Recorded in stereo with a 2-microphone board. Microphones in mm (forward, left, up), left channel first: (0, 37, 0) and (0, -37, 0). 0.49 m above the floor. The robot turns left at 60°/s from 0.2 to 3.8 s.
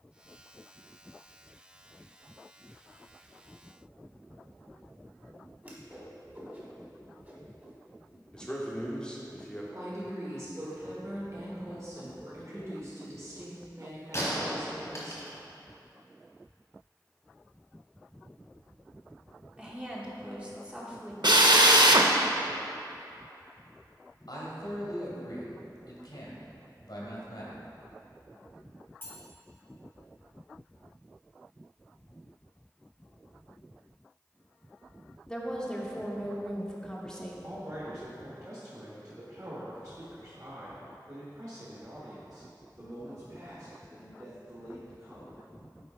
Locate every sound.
5.6 s a whoosh: 25° right (ahead or behind), 1.3 m
8.3 s a man speaking: 10° left (ahead or behind), 1.0 m
9.7 s a woman speaking: 45° right (ahead or behind), 1.5 m
14.1 s a gunshot: 40° left (ahead or behind), 1.5 m
19.6 s a woman speaking: 15° right (ahead or behind), 1.0 m
21.2 s a drill: 75° right (ahead or behind), 0.5 m
24.3 s a man speaking: 70° left (ahead or behind), 1.9 m
29.0 s cutlery clinking: 30° left (ahead or behind), 1.4 m
35.3 s a woman speaking: 10° left (ahead or behind), 0.9 m
37.4 s a man speaking: 50° right (ahead or behind), 1.1 m
42.8 s a man speaking: 50° right (ahead or behind), 1.7 m